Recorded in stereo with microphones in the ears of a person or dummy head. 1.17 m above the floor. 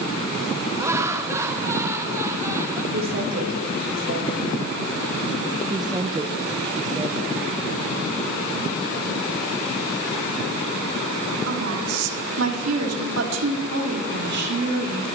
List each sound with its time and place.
0.8 s laughter: 15° right (ahead or behind), 0.7 m
2.9 s a woman speaking: 70° right (ahead or behind), 3.5 m
5.7 s a woman speaking: 20° right (ahead or behind), 0.6 m
11.5 s a woman speaking: 80° right, 2.5 m
14.1 s a woman speaking: 55° right (ahead or behind), 1.5 m